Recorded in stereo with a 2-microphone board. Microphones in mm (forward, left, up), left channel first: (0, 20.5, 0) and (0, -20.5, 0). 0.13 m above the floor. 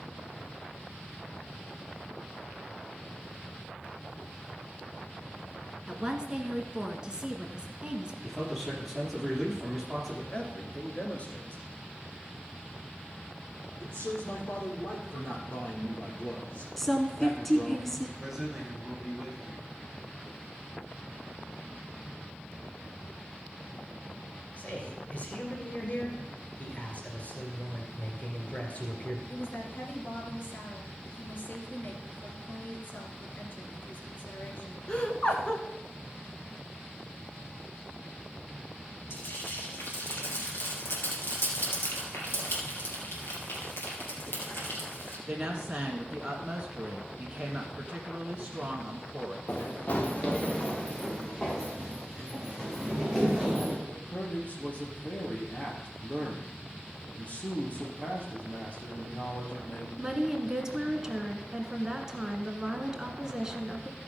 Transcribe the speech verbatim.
At once they hurried forward to see what was famous. He felt a certain sense of relief from responsible everything he demonstrates. It serves my father right for not buying me like was. Some fifty paces. Presently will be with you. Say, is he living near here? He asked of a slim woman making a dress who appeared. It was that heavy bottom salad that he must safely make before the pony itself would enter into his consideration. They now sang with the utmost joy and came out particularly strong on chorus. Prudence was a very apt learner, and soon surpassed his master in the knowledge of men. Money and goods were returned, and from that time the violent opposition of the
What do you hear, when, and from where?
5.9 s a woman speaking: 20° right (ahead or behind), 1.2 m
8.2 s a man speaking: 5° left (ahead or behind), 4 m
10.3 s a man speaking: 30° left (ahead or behind), 2 m
13.8 s a man speaking: 70° left (ahead or behind), 3.5 m
16.8 s a woman speaking: 5° left (ahead or behind), 1.2 m
18.2 s a man speaking: centre (ahead or behind), 5.5 m
24.6 s a man speaking: 35° left (ahead or behind), 2.5 m
29.3 s a woman speaking: 55° left (ahead or behind), 2.5 m
34.9 s laughter: 25° left (ahead or behind), 1.5 m
39.1 s frying: 65° left (ahead or behind), 3 m
45.3 s a woman speaking: 20° right (ahead or behind), 1.2 m
49.5 s running footsteps: 55° left (ahead or behind), 1.3 m; by 53.8 s 10° left (ahead or behind), 6 m
53.9 s a man speaking: 40° left (ahead or behind), 2.5 m
60.0 s a woman speaking: 15° right (ahead or behind), 1.1 m